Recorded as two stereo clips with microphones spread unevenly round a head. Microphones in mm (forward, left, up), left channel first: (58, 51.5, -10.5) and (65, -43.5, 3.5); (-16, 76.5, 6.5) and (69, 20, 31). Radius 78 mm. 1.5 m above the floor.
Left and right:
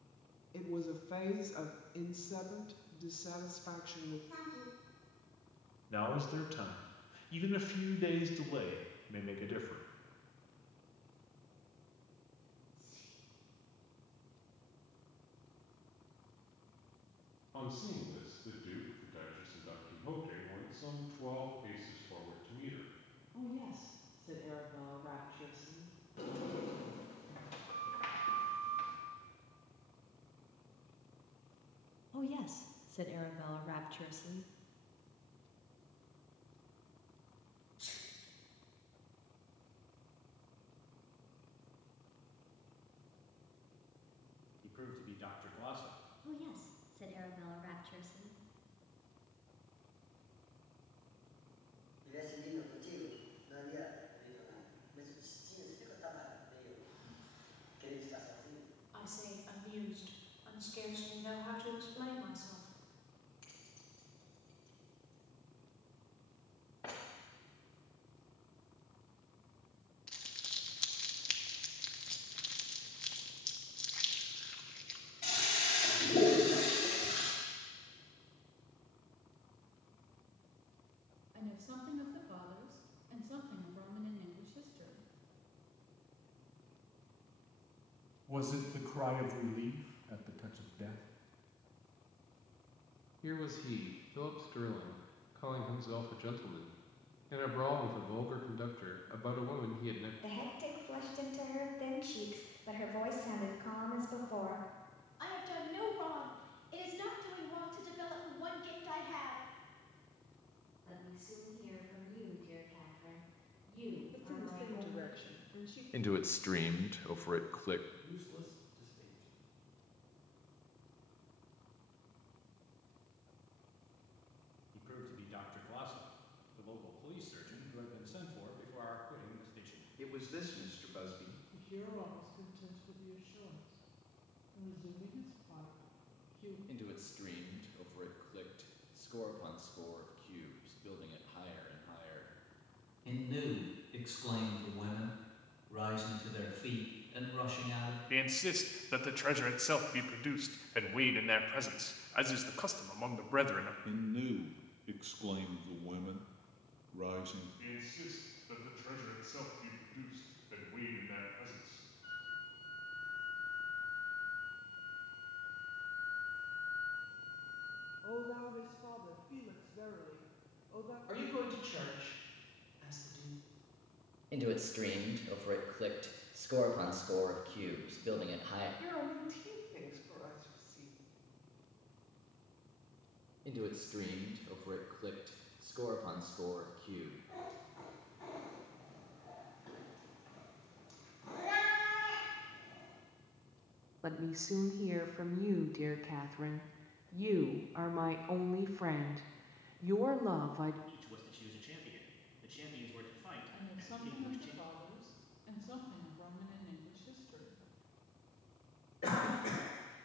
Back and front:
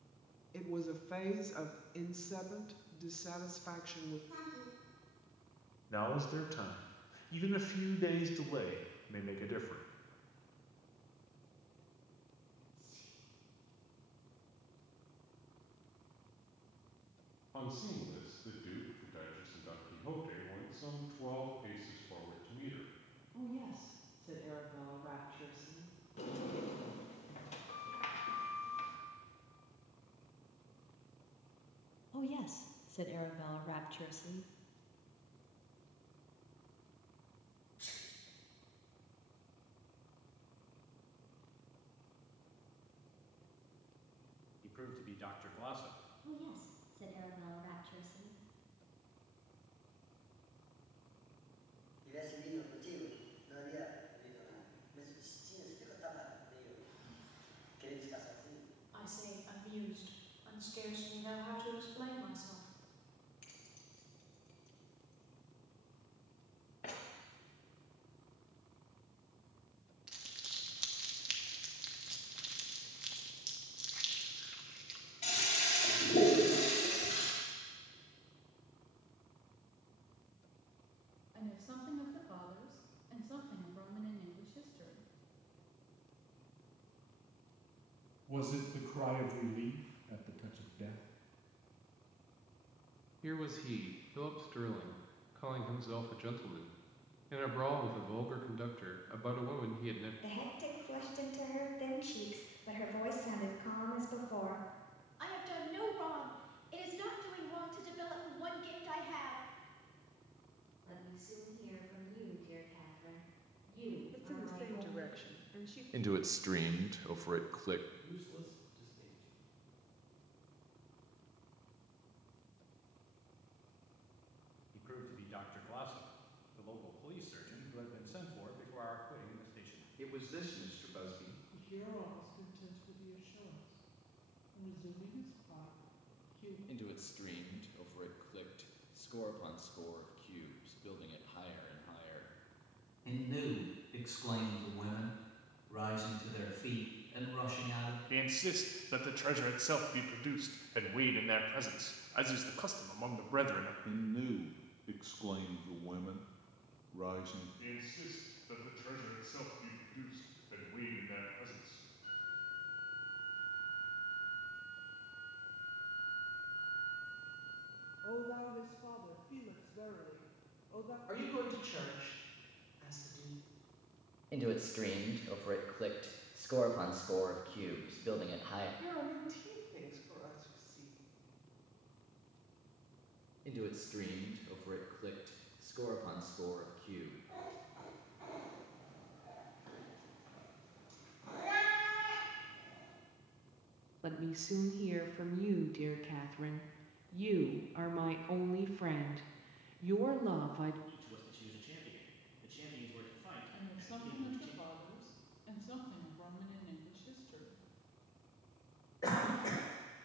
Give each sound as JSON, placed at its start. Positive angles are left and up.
{"t": 0.5, "sound": "a woman speaking", "azimuth_deg": 60, "distance_m": 1.4}
{"t": 4.3, "sound": "a woman speaking", "azimuth_deg": 30, "distance_m": 4.0}
{"t": 5.9, "sound": "a man speaking", "azimuth_deg": 90, "distance_m": 1.4}
{"t": 12.8, "sound": "whispering", "azimuth_deg": 40, "distance_m": 3.5}
{"t": 17.5, "sound": "a man speaking", "azimuth_deg": 80, "distance_m": 2.0}
{"t": 23.3, "sound": "a woman speaking", "azimuth_deg": 40, "distance_m": 2.5}
{"t": 26.2, "sound": "a sliding door", "azimuth_deg": 130, "distance_m": 0.9}
{"t": 32.1, "sound": "a woman speaking", "azimuth_deg": 120, "distance_m": 0.8}
{"t": 37.8, "sound": "a sneeze", "azimuth_deg": 75, "distance_m": 3.5}
{"t": 44.6, "sound": "a man speaking", "azimuth_deg": 60, "distance_m": 2.0}
{"t": 46.2, "sound": "a woman speaking", "azimuth_deg": 10, "distance_m": 3.0}
{"t": 52.0, "sound": "a man speaking", "azimuth_deg": 55, "distance_m": 5.0}
{"t": 58.9, "sound": "a woman speaking", "azimuth_deg": 30, "distance_m": 5.0}
{"t": 63.4, "sound": "keys jangling", "azimuth_deg": 160, "distance_m": 1.4}
{"t": 70.1, "sound": "crumpling", "azimuth_deg": 10, "distance_m": 0.9}
{"t": 75.2, "sound": "a toilet flushing", "azimuth_deg": 130, "distance_m": 2.5}
{"t": 81.3, "sound": "a woman speaking", "azimuth_deg": -100, "distance_m": 1.1}
{"t": 88.3, "sound": "a man speaking", "azimuth_deg": -15, "distance_m": 1.4}
{"t": 93.2, "sound": "a man speaking", "azimuth_deg": 45, "distance_m": 1.1}
{"t": 100.2, "sound": "a woman speaking", "azimuth_deg": 130, "distance_m": 2.5}
{"t": 105.2, "sound": "a woman speaking", "azimuth_deg": 50, "distance_m": 3.5}
{"t": 110.8, "sound": "a woman speaking", "azimuth_deg": 25, "distance_m": 5.0}
{"t": 114.1, "sound": "a woman speaking", "azimuth_deg": 55, "distance_m": 1.0}
{"t": 115.9, "sound": "a man speaking", "azimuth_deg": 30, "distance_m": 0.8}
{"t": 118.0, "sound": "a man speaking", "azimuth_deg": 35, "distance_m": 5.0}
{"t": 124.7, "sound": "a man speaking", "azimuth_deg": 75, "distance_m": 2.0}
{"t": 130.0, "sound": "a man speaking", "azimuth_deg": 35, "distance_m": 2.5}
{"t": 131.5, "sound": "a woman speaking", "azimuth_deg": 140, "distance_m": 1.0}
{"t": 136.7, "sound": "a man speaking", "azimuth_deg": 130, "distance_m": 1.1}
{"t": 143.1, "sound": "a man speaking", "azimuth_deg": 80, "distance_m": 4.0}
{"t": 148.1, "sound": "a man speaking", "azimuth_deg": 5, "distance_m": 1.1}
{"t": 153.8, "sound": "a man speaking", "azimuth_deg": -100, "distance_m": 0.6}
{"t": 157.6, "sound": "a man speaking", "azimuth_deg": 100, "distance_m": 2.5}
{"t": 162.0, "sound": "a flute", "azimuth_deg": 35, "distance_m": 4.0}
{"t": 168.0, "sound": "a woman speaking", "azimuth_deg": 130, "distance_m": 0.7}
{"t": 171.1, "sound": "a woman speaking", "azimuth_deg": 80, "distance_m": 3.5}
{"t": 174.3, "sound": "a man speaking", "azimuth_deg": -115, "distance_m": 0.9}
{"t": 178.8, "sound": "a woman speaking", "azimuth_deg": 25, "distance_m": 3.0}
{"t": 183.4, "sound": "a man speaking", "azimuth_deg": -45, "distance_m": 0.9}
{"t": 187.3, "sound": "a cat meowing", "azimuth_deg": 35, "distance_m": 5.5}
{"t": 194.0, "sound": "a woman speaking", "azimuth_deg": -25, "distance_m": 1.0}
{"t": 200.9, "sound": "a man speaking", "azimuth_deg": 5, "distance_m": 2.5}
{"t": 203.5, "sound": "a woman speaking", "azimuth_deg": 125, "distance_m": 2.5}
{"t": 209.0, "sound": "a cough", "azimuth_deg": 90, "distance_m": 3.0}